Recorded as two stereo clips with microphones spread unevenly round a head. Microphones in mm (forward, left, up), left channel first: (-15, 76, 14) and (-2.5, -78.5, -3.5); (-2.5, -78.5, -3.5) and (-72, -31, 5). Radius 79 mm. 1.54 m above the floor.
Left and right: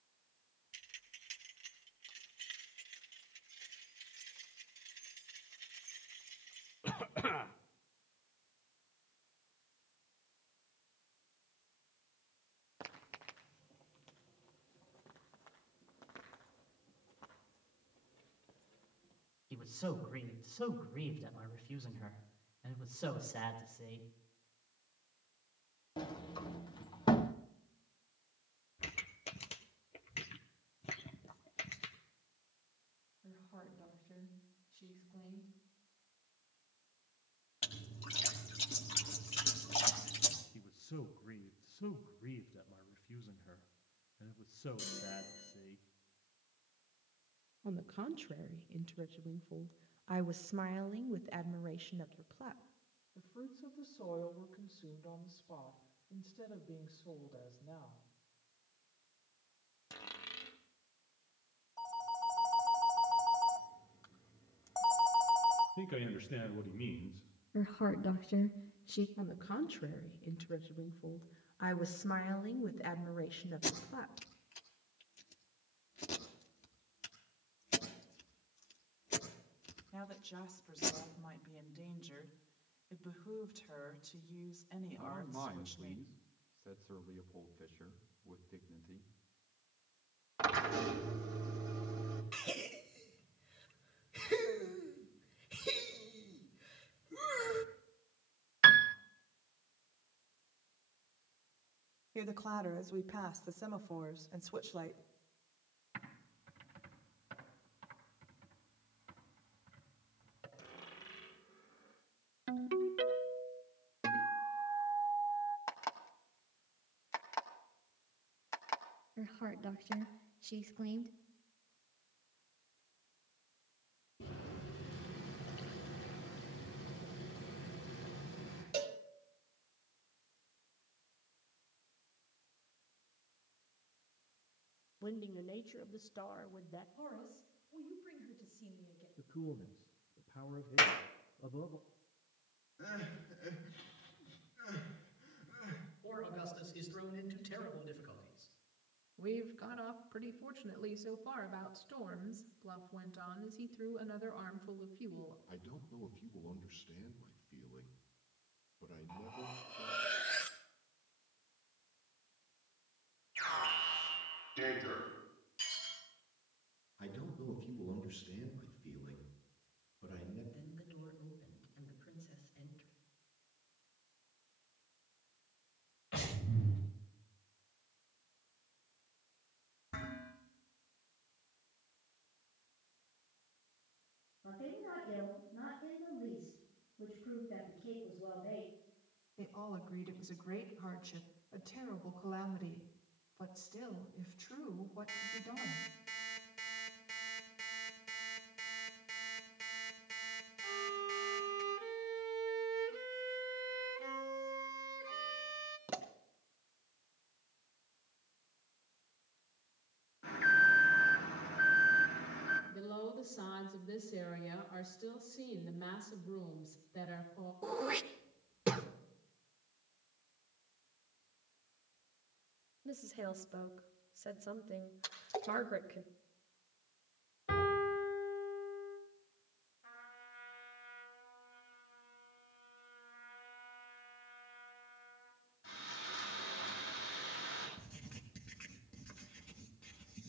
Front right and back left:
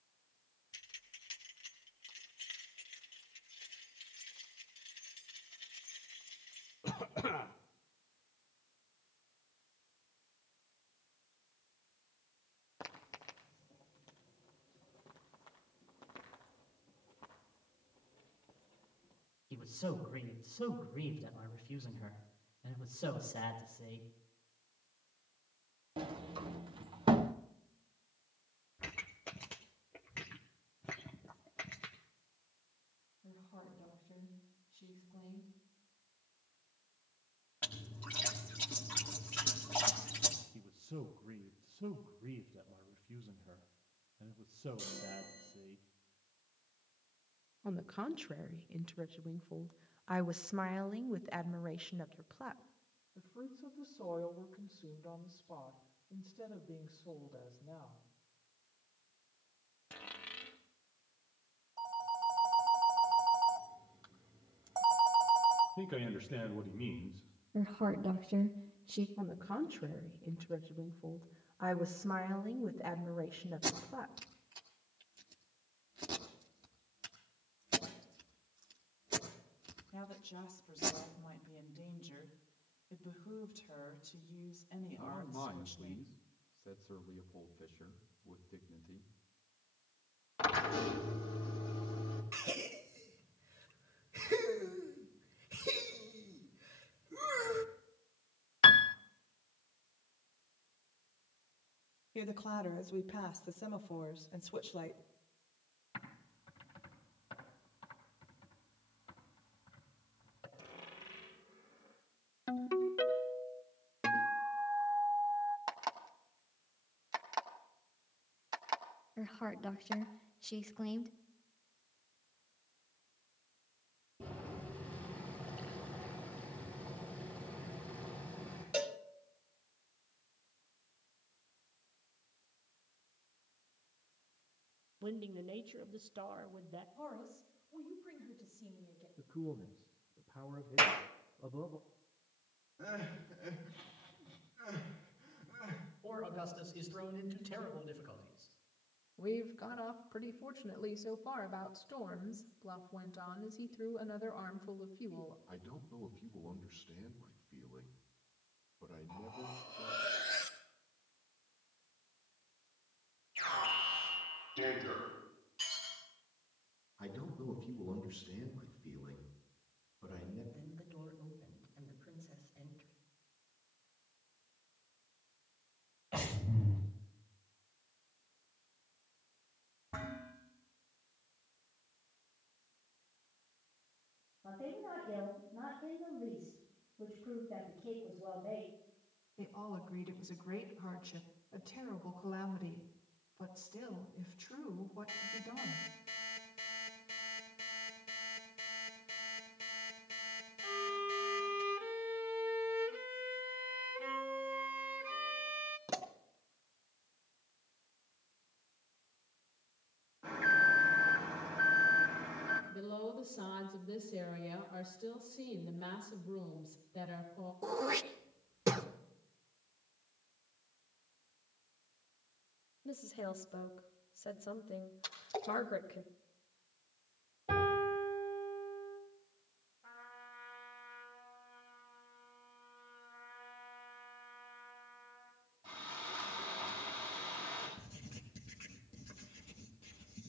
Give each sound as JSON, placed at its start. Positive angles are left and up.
{"t": 0.7, "sound": "keys jangling", "azimuth_deg": -60, "distance_m": 0.9}
{"t": 6.8, "sound": "a cough", "azimuth_deg": 25, "distance_m": 0.5}
{"t": 12.8, "sound": "footsteps", "azimuth_deg": -25, "distance_m": 1.7}
{"t": 19.5, "sound": "a man speaking", "azimuth_deg": 10, "distance_m": 3.5}
{"t": 26.0, "sound": "a sliding door", "azimuth_deg": 155, "distance_m": 0.6}
{"t": 28.8, "sound": "a pop", "azimuth_deg": 50, "distance_m": 0.6}
{"t": 33.2, "sound": "a woman speaking", "azimuth_deg": 10, "distance_m": 8.5}
{"t": 37.6, "sound": "a splash", "azimuth_deg": 45, "distance_m": 1.7}
{"t": 40.5, "sound": "a man speaking", "azimuth_deg": 120, "distance_m": 0.7}
{"t": 44.8, "sound": "a chime", "azimuth_deg": 95, "distance_m": 3.5}
{"t": 47.6, "sound": "a woman speaking", "azimuth_deg": -135, "distance_m": 0.9}
{"t": 53.1, "sound": "a woman speaking", "azimuth_deg": 35, "distance_m": 3.0}
{"t": 59.9, "sound": "a dropped coin", "azimuth_deg": 45, "distance_m": 1.0}
{"t": 61.8, "sound": "a phone ringing", "azimuth_deg": 155, "distance_m": 1.5}
{"t": 65.8, "sound": "a man speaking", "azimuth_deg": 55, "distance_m": 1.1}
{"t": 67.5, "sound": "a woman speaking", "azimuth_deg": 110, "distance_m": 0.6}
{"t": 69.2, "sound": "a woman speaking", "azimuth_deg": 70, "distance_m": 1.3}
{"t": 73.6, "sound": "tape being pulled", "azimuth_deg": 125, "distance_m": 1.5}
{"t": 79.9, "sound": "a woman speaking", "azimuth_deg": 5, "distance_m": 1.9}
{"t": 85.0, "sound": "a man speaking", "azimuth_deg": -5, "distance_m": 1.8}
{"t": 90.4, "sound": "a drill", "azimuth_deg": -20, "distance_m": 3.0}
{"t": 92.3, "sound": "a gasp", "azimuth_deg": 175, "distance_m": 1.6}
{"t": 98.6, "sound": "a piano", "azimuth_deg": -55, "distance_m": 0.5}
{"t": 102.2, "sound": "a woman speaking", "azimuth_deg": -10, "distance_m": 1.0}
{"t": 105.9, "sound": "typing on a keyboard", "azimuth_deg": -40, "distance_m": 3.0}
{"t": 110.6, "sound": "a dropped coin", "azimuth_deg": 25, "distance_m": 8.0}
{"t": 112.5, "sound": "a ringtone", "azimuth_deg": -80, "distance_m": 1.7}
{"t": 114.0, "sound": "a guitar", "azimuth_deg": -145, "distance_m": 1.5}
{"t": 115.7, "sound": "an alarm clock", "azimuth_deg": 160, "distance_m": 1.0}
{"t": 119.2, "sound": "a woman speaking", "azimuth_deg": -120, "distance_m": 1.1}
{"t": 124.2, "sound": "boiling", "azimuth_deg": 95, "distance_m": 6.5}
{"t": 128.7, "sound": "a cowbell", "azimuth_deg": -140, "distance_m": 1.8}
{"t": 135.0, "sound": "a man speaking", "azimuth_deg": 160, "distance_m": 0.7}
{"t": 136.9, "sound": "a woman speaking", "azimuth_deg": 55, "distance_m": 7.0}
{"t": 139.2, "sound": "a man speaking", "azimuth_deg": 70, "distance_m": 0.7}
{"t": 140.8, "sound": "a clap", "azimuth_deg": 115, "distance_m": 1.8}
{"t": 142.8, "sound": "crying", "azimuth_deg": 80, "distance_m": 3.5}
{"t": 146.0, "sound": "a man speaking", "azimuth_deg": 75, "distance_m": 7.0}
{"t": 149.2, "sound": "a woman speaking", "azimuth_deg": -80, "distance_m": 1.2}
{"t": 155.5, "sound": "a man speaking", "azimuth_deg": 50, "distance_m": 1.6}
{"t": 159.1, "sound": "cutlery clinking", "azimuth_deg": 20, "distance_m": 1.1}
{"t": 163.3, "sound": "an alarm", "azimuth_deg": 20, "distance_m": 9.5}
{"t": 165.6, "sound": "dishes clattering", "azimuth_deg": 60, "distance_m": 9.5}
{"t": 167.0, "sound": "a man speaking", "azimuth_deg": 45, "distance_m": 9.5}
{"t": 170.5, "sound": "a woman speaking", "azimuth_deg": 75, "distance_m": 5.0}
{"t": 176.1, "sound": "breathing", "azimuth_deg": 80, "distance_m": 7.0}
{"t": 179.9, "sound": "dishes clattering", "azimuth_deg": 70, "distance_m": 7.5}
{"t": 184.4, "sound": "a woman speaking", "azimuth_deg": 65, "distance_m": 9.0}
{"t": 189.4, "sound": "a woman speaking", "azimuth_deg": 25, "distance_m": 3.5}
{"t": 195.1, "sound": "an alarm clock", "azimuth_deg": 5, "distance_m": 4.0}
{"t": 200.6, "sound": "a violin", "azimuth_deg": -155, "distance_m": 1.1}
{"t": 205.9, "sound": "a pop", "azimuth_deg": -165, "distance_m": 1.4}
{"t": 210.2, "sound": "an alarm", "azimuth_deg": 70, "distance_m": 3.0}
{"t": 212.7, "sound": "a woman speaking", "azimuth_deg": 25, "distance_m": 5.5}
{"t": 217.6, "sound": "throat clearing", "azimuth_deg": -170, "distance_m": 1.2}
{"t": 222.8, "sound": "a woman speaking", "azimuth_deg": -35, "distance_m": 1.1}
{"t": 225.0, "sound": "a splash", "azimuth_deg": 25, "distance_m": 3.0}
{"t": 227.5, "sound": "a piano", "azimuth_deg": 90, "distance_m": 4.5}
{"t": 229.8, "sound": "a trumpet", "azimuth_deg": 60, "distance_m": 6.0}
{"t": 235.6, "sound": "sawing", "azimuth_deg": 85, "distance_m": 10.0}
{"t": 237.8, "sound": "writing", "azimuth_deg": 15, "distance_m": 1.8}